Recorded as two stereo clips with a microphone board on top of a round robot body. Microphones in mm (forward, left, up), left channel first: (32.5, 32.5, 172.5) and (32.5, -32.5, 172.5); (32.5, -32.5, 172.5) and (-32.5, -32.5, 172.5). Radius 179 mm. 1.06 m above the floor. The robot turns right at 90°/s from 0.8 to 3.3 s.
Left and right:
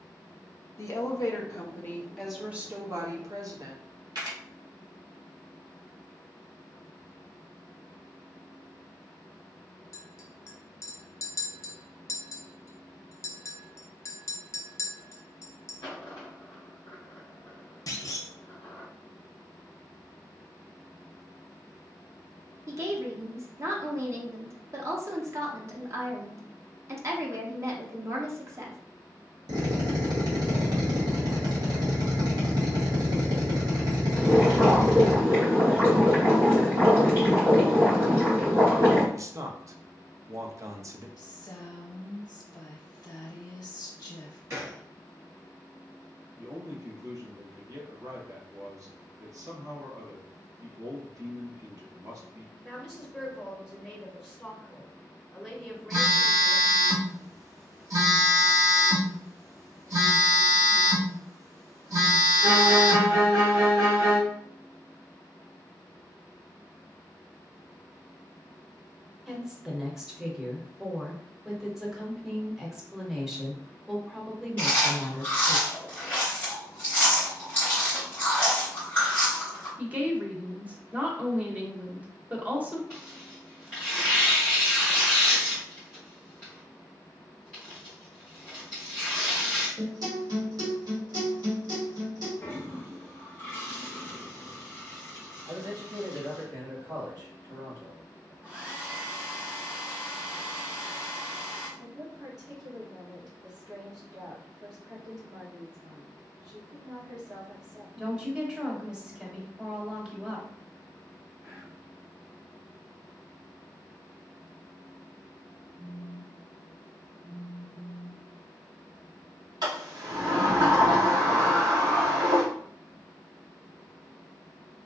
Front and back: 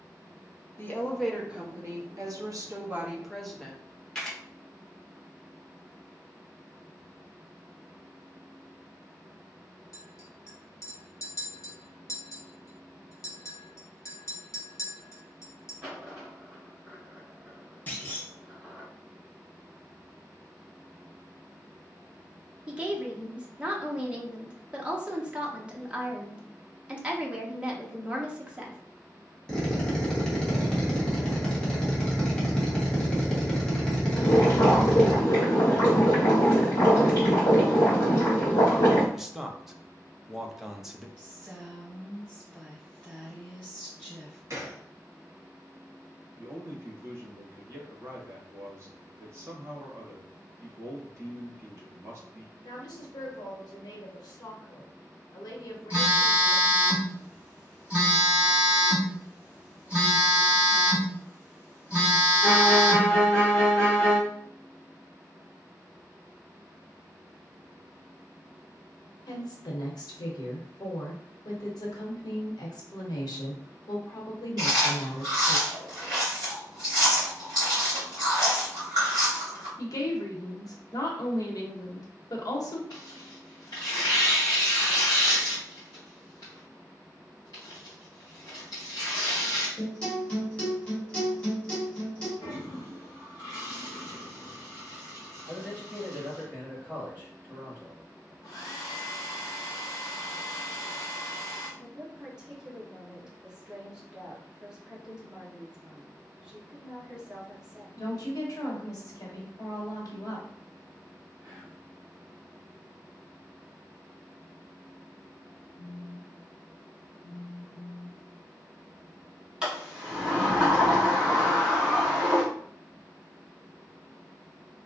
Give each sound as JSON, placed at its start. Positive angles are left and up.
{"t": 0.8, "sound": "a woman speaking", "azimuth_deg": 50, "distance_m": 1.0}
{"t": 4.2, "sound": "a camera shutter", "azimuth_deg": -80, "distance_m": 1.3}
{"t": 9.9, "sound": "a clink", "azimuth_deg": 45, "distance_m": 0.7}
{"t": 15.8, "sound": "a dropped coin", "azimuth_deg": 110, "distance_m": 0.7}
{"t": 17.9, "sound": "a clunk", "azimuth_deg": 65, "distance_m": 0.7}
{"t": 22.7, "sound": "a woman speaking", "azimuth_deg": -110, "distance_m": 1.0}
{"t": 29.5, "sound": "a drill", "azimuth_deg": -80, "distance_m": 1.1}
{"t": 34.1, "sound": "boiling", "azimuth_deg": -30, "distance_m": 0.9}
{"t": 39.1, "sound": "a man speaking", "azimuth_deg": -95, "distance_m": 0.8}
{"t": 41.2, "sound": "a woman speaking", "azimuth_deg": 95, "distance_m": 0.7}
{"t": 44.5, "sound": "a gunshot", "azimuth_deg": -135, "distance_m": 1.2}
{"t": 46.4, "sound": "a man speaking", "azimuth_deg": -130, "distance_m": 1.2}
{"t": 52.6, "sound": "a woman speaking", "azimuth_deg": -5, "distance_m": 1.0}
{"t": 55.9, "sound": "a phone buzzing", "azimuth_deg": -110, "distance_m": 1.9}
{"t": 62.4, "sound": "a violin", "azimuth_deg": -75, "distance_m": 1.3}
{"t": 69.3, "sound": "a woman speaking", "azimuth_deg": -5, "distance_m": 1.0}
{"t": 74.6, "sound": "chewing", "azimuth_deg": 160, "distance_m": 0.7}
{"t": 79.8, "sound": "a woman speaking", "azimuth_deg": -25, "distance_m": 1.0}
{"t": 82.9, "sound": "tearing paper", "azimuth_deg": 5, "distance_m": 0.7}
{"t": 89.8, "sound": "a guitar", "azimuth_deg": -75, "distance_m": 1.3}
{"t": 92.4, "sound": "a toilet flushing", "azimuth_deg": 30, "distance_m": 0.6}
{"t": 95.5, "sound": "a man speaking", "azimuth_deg": -115, "distance_m": 2.0}
{"t": 98.4, "sound": "a hair dryer", "azimuth_deg": -20, "distance_m": 0.5}
{"t": 101.8, "sound": "a woman speaking", "azimuth_deg": -100, "distance_m": 1.4}
{"t": 108.0, "sound": "a woman speaking", "azimuth_deg": -10, "distance_m": 1.3}
{"t": 111.4, "sound": "whispering", "azimuth_deg": -110, "distance_m": 1.7}
{"t": 115.8, "sound": "a phone buzzing", "azimuth_deg": -10, "distance_m": 0.8}
{"t": 119.6, "sound": "a sliding door", "azimuth_deg": -100, "distance_m": 1.5}